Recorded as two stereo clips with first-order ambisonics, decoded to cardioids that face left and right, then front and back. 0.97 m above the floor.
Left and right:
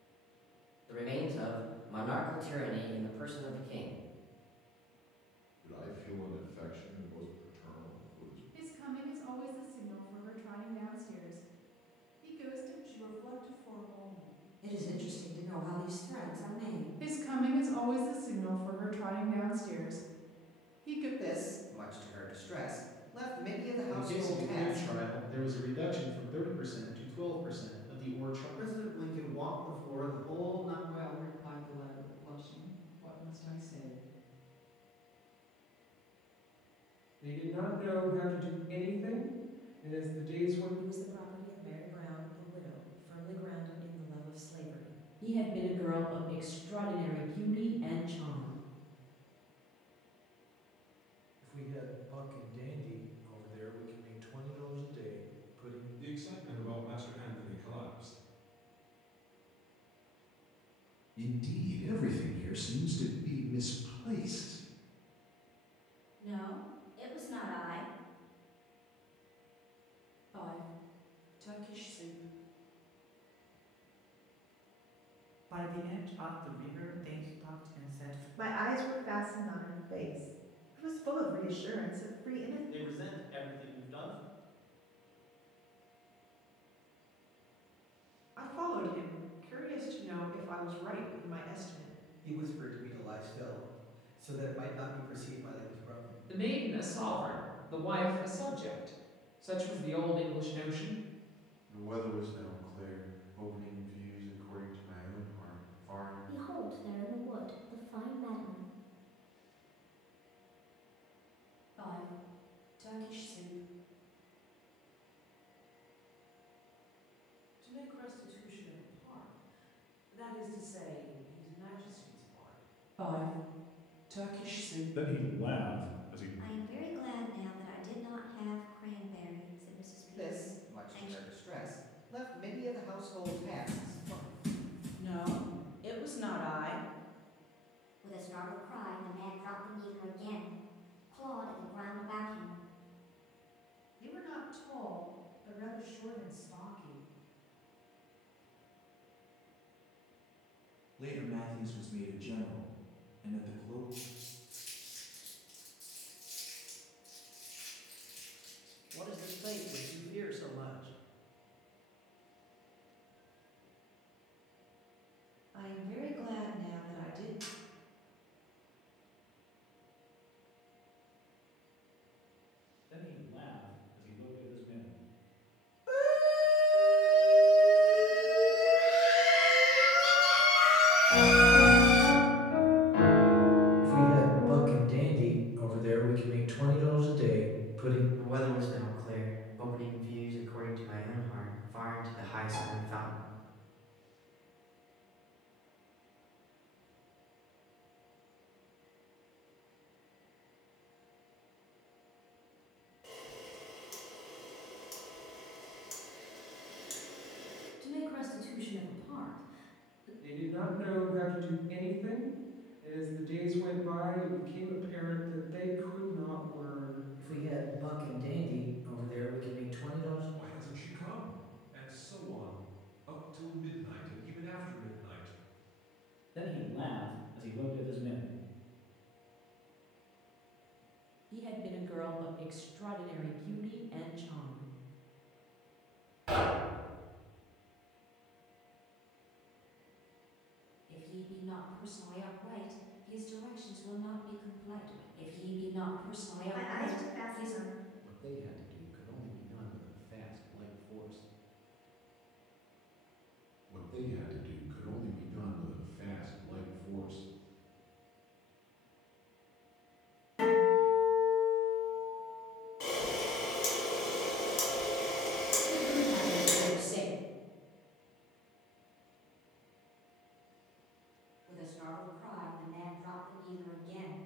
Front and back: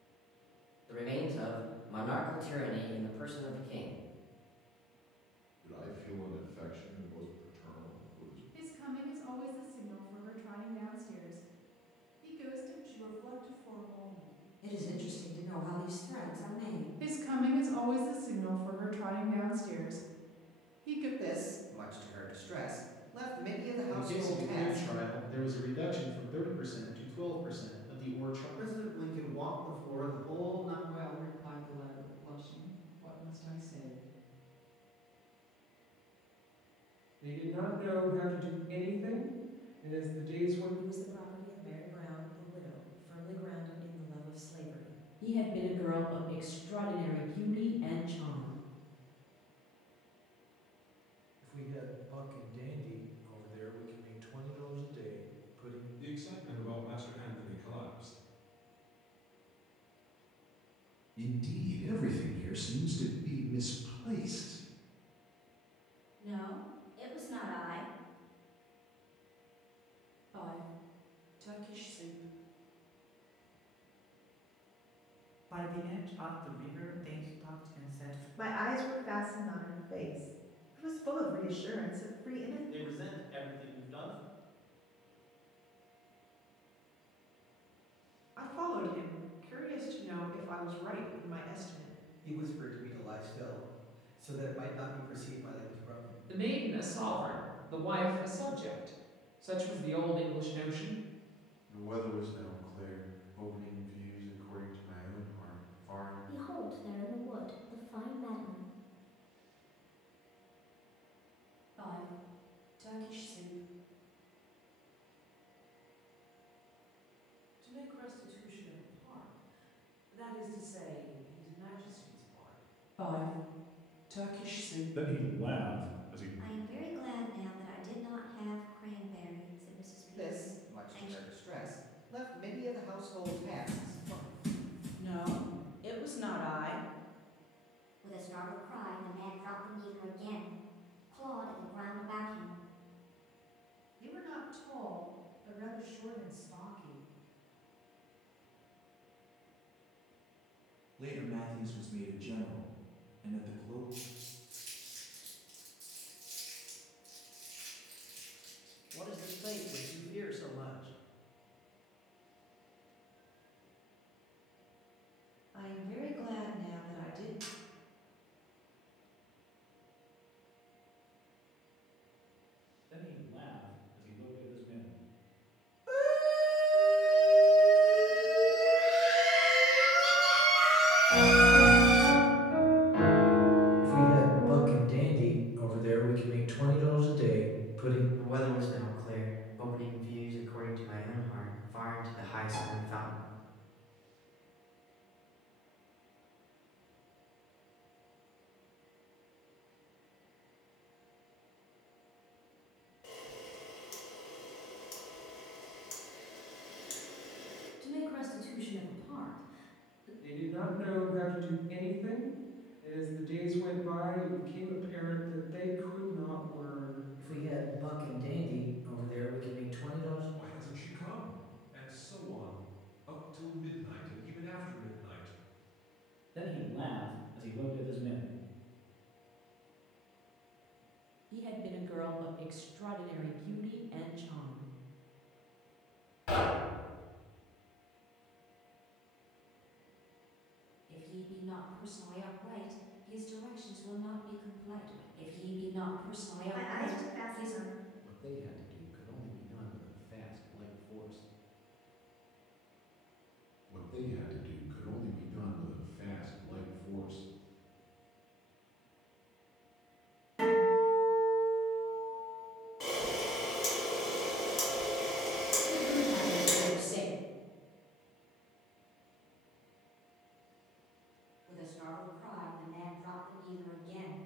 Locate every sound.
0.9 s a man speaking: 65° left, 1.0 m; by 4.0 s 75° right, 1.1 m
5.6 s a man speaking: 85° left, 1.0 m
8.5 s a woman speaking: 120° right, 0.5 m
12.8 s a woman speaking: 170° left, 0.8 m
14.6 s a woman speaking: straight ahead, 1.1 m
17.0 s a woman speaking: 155° right, 0.6 m
21.2 s a man speaking: straight behind, 0.7 m
23.9 s a man speaking: straight ahead, 0.9 m
28.6 s a man speaking: 145° left, 1.1 m
30.9 s a woman speaking: 145° left, 1.5 m
37.2 s a woman speaking: 160° left, 1.1 m
40.8 s a woman speaking: 105° right, 0.7 m
45.2 s a woman speaking: 5° left, 0.5 m
51.4 s a man speaking: 145° right, 0.7 m
56.0 s a man speaking: 40° right, 1.0 m
61.2 s a man speaking: 105° left, 0.6 m
66.2 s a woman speaking: 55° left, 1.1 m
70.3 s a woman speaking: 175° left, 0.9 m
75.5 s a man speaking: 90° right, 0.7 m
78.4 s a woman speaking: 85° right, 0.6 m
82.7 s a man speaking: 75° left, 1.0 m
88.4 s a woman speaking: 145° right, 0.8 m
92.2 s a man speaking: 120° right, 1.2 m
96.3 s a woman speaking: 175° right, 0.8 m
101.7 s a man speaking: 35° right, 1.4 m
106.3 s a woman speaking: 80° right, 0.6 m
111.8 s a woman speaking: 120° left, 1.2 m
117.6 s a woman speaking: 155° left, 1.1 m
123.0 s a woman speaking: 35° right, 1.4 m
125.0 s a man speaking: 105° left, 0.5 m
126.4 s a woman speaking: 90° left, 0.7 m
130.2 s a man speaking: 175° right, 0.7 m
133.2 s footsteps: 75° left, 1.4 m; by 135.4 s 95° right, 1.1 m
135.0 s a woman speaking: 40° left, 0.6 m
138.0 s a woman speaking: 140° left, 1.4 m
144.0 s a woman speaking: 145° left, 1.4 m
151.0 s a man speaking: 155° left, 0.6 m
153.9 s crumpling: 165° left, 1.3 m
158.9 s a man speaking: 70° right, 0.6 m
165.5 s a woman speaking: 70° right, 1.0 m
167.4 s a camera shutter: 175° right, 0.7 m
172.9 s a man speaking: 125° left, 1.0 m
175.9 s a scream: 105° left, 0.9 m
181.1 s a piano: 70° left, 0.6 m
183.8 s a man speaking: straight ahead, 1.0 m
188.2 s a man speaking: 35° right, 1.0 m
192.5 s a piano: 55° right, 1.3 m
203.0 s a camera shutter: 20° left, 0.8 m
207.8 s a woman speaking: 65° left, 1.4 m
210.2 s a woman speaking: 60° right, 1.0 m
217.2 s a man speaking: 75° right, 0.9 m
220.4 s a man speaking: 65° right, 0.7 m
226.3 s a man speaking: 125° left, 0.9 m
231.3 s a woman speaking: 160° right, 0.5 m
236.3 s knocking: 30° right, 1.1 m
240.9 s a woman speaking: 60° left, 1.3 m
245.2 s a woman speaking: 145° left, 1.4 m
246.5 s a woman speaking: 155° left, 1.2 m
248.0 s a man speaking: 70° right, 0.6 m
253.7 s a man speaking: 50° right, 1.1 m
260.4 s a guitar: 110° left, 0.8 m
262.8 s a camera shutter: 65° left, 1.3 m
265.7 s a woman speaking: 30° right, 1.3 m
271.5 s a woman speaking: 130° right, 1.1 m